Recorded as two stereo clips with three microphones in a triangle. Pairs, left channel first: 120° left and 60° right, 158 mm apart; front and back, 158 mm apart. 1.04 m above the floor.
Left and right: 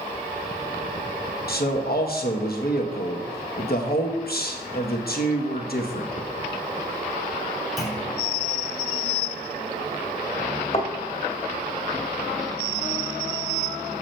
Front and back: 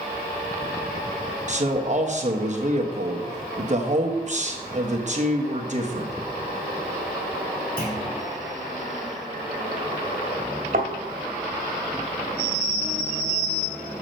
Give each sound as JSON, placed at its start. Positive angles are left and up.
{"t": 1.5, "sound": "a man speaking", "azimuth_deg": 140, "distance_m": 1.1}
{"t": 7.8, "sound": "a clunk", "azimuth_deg": 30, "distance_m": 2.0}
{"t": 10.7, "sound": "a thud", "azimuth_deg": 165, "distance_m": 2.0}